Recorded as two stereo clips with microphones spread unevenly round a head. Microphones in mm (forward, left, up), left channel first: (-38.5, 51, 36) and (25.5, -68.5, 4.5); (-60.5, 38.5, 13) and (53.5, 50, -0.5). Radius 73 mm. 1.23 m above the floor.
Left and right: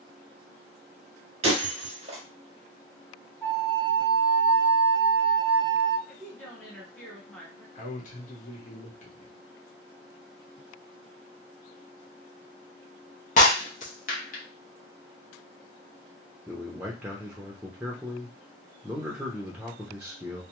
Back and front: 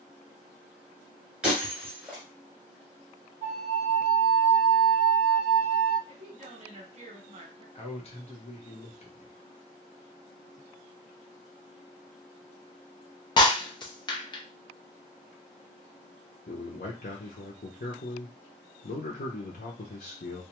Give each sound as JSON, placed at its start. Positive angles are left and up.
{"t": 1.4, "sound": "breaking glass", "azimuth_deg": -85, "distance_m": 1.3}
{"t": 3.4, "sound": "a flute", "azimuth_deg": 35, "distance_m": 1.2}
{"t": 6.1, "sound": "a woman speaking", "azimuth_deg": 30, "distance_m": 1.3}
{"t": 7.8, "sound": "a man speaking", "azimuth_deg": 155, "distance_m": 1.0}
{"t": 13.4, "sound": "breaking glass", "azimuth_deg": 140, "distance_m": 0.8}
{"t": 16.5, "sound": "a man speaking", "azimuth_deg": -145, "distance_m": 0.6}